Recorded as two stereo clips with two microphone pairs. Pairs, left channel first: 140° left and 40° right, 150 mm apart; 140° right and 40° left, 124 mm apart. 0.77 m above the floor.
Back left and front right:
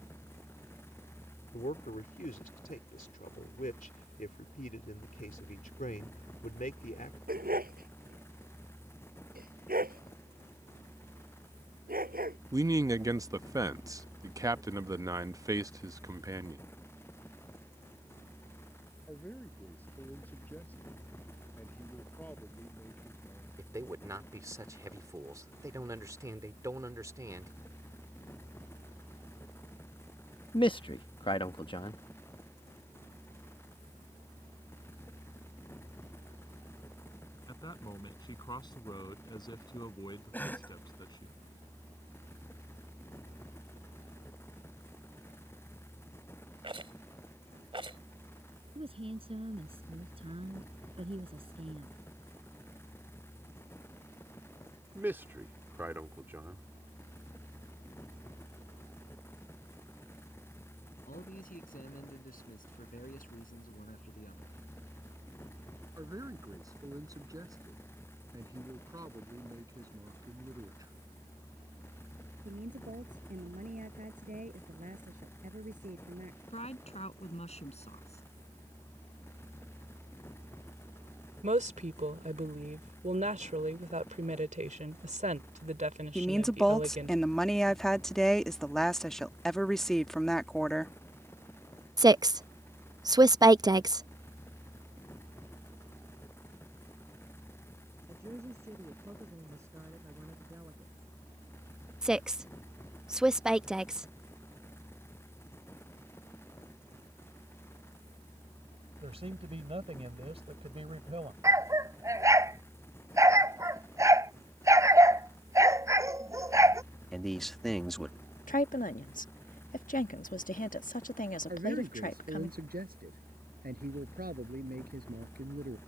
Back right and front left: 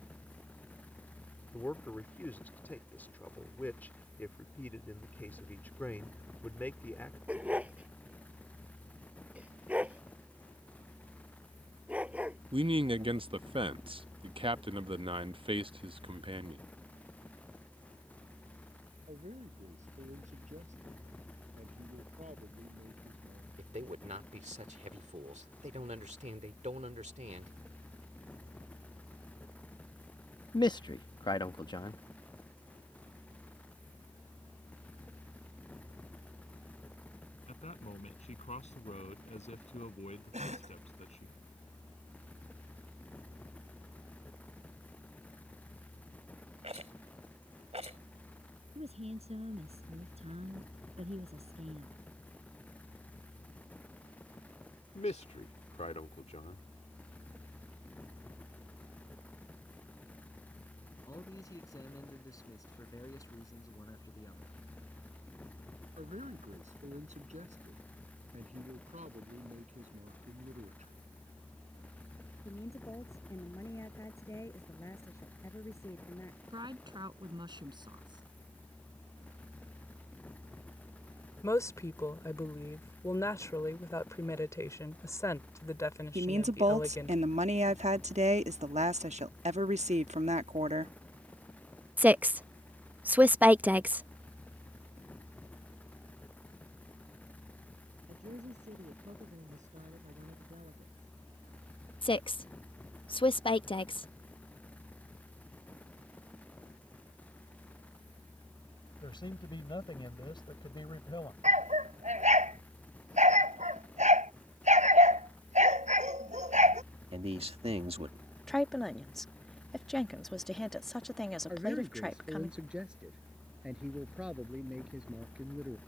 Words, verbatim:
The worker refuses to take this trouble, which, if repeated in the case of each grain, would make the act Leaning against the fence, the captain of the nine faced his companion. A very graceful and suggestive, and he will probably make it. If they would not be such heavy fools. They don't understand, they don't understand. Mystery, cried Uncle John. At that moment, she crossed the road as if to avoid the footsteps that she... He was handsome and smooth-tongued, but he was a scamp. Mystery, cried Uncle John. All these he examined and dismissed for various reasons, one after the other. Are very graceful and suggestive, and he will probably make his mark in literature. The means of bolts and the money I've had today is the last I shall ever receive from that. Fried trout with mushroom sauce. Most people, I believe, will naturally, without premeditation, assent to the definition. The means of bolts and the money I've had today is the last I shall ever receive from that quarter. Six. Swiss baked eggs. At Jersey City, a poker game was started by one of the delegates. Six. Swiss baked eggs. There seemed to be nothing in this that could be repellent. And these things would... Tripe and onions. If Jenkins was to hint at such a thing as a, a plate of tripe coming... suggested, and he will probably make his mark in literature.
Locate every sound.
1.5 s a man speaking: 145° left
7.3 s a dog barking: 35° right
12.5 s a man speaking: 20° left
19.1 s a man speaking: 60° left
23.6 s a man speaking: 25° left
30.5 s a man speaking: 175° right
37.5 s a man speaking: 160° right
40.3 s a cough: 60° left
46.6 s a rattle: 10° left
48.8 s a woman speaking: 10° left
55.0 s a man speaking: 115° right
61.1 s a man speaking: 160° left
66.0 s a man speaking: 25° left
72.5 s a woman speaking: 70° right
76.5 s a woman speaking: 95° left
81.4 s a woman speaking: 75° right
86.2 s a woman speaking: 50° left
92.0 s a woman speaking: 20° right
98.1 s a woman speaking: 30° left
102.0 s a woman speaking: 125° right
109.0 s a man speaking: 90° right
111.4 s a dog barking: 25° left
117.1 s a man speaking: 50° left
118.5 s a woman speaking: 135° left
121.5 s a man speaking: 40° right